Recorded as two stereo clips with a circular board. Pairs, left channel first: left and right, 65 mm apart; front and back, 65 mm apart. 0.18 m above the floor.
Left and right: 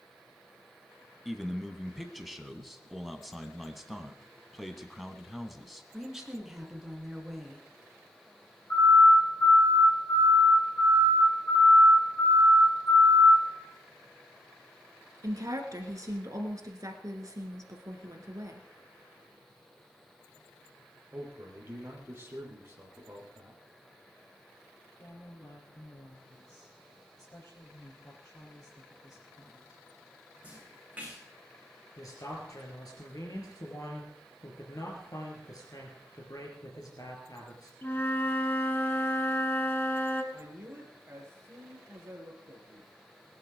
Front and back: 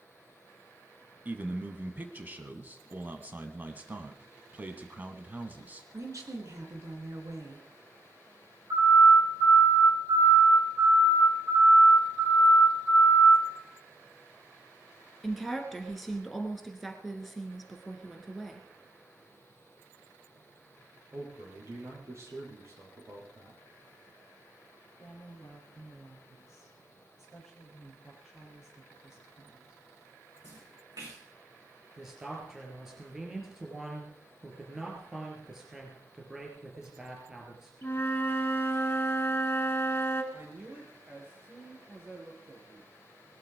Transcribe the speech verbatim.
Even the moving picture shows, all outside lights dark, played to crowded houses. Strange thing happened on their way. In character, he seemed almost exactly the same as before he went away. Oh, pray, do not disturb yourself about that. Family love and miracles, especially when Bok Choy is the biggest planet. This doctrine was convenient to one who could not find the strength to break with his bad habits. I knew it as soon as I looked at you.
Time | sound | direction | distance
1.2 | a man speaking | 175° right | 1.3 m
5.9 | a woman speaking | 170° right | 2.5 m
8.7 | a siren | 155° left | 8 m
15.2 | a woman speaking | 90° right | 2 m
21.1 | a man speaking | 140° right | 4 m
25.0 | a woman speaking | 90° left | 5.5 m
30.4 | a splash | 160° right | 6.5 m
32.0 | a man speaking | 95° left | 3.5 m
37.8 | a flute | 45° left | 1.5 m
40.3 | a man speaking | 125° right | 4 m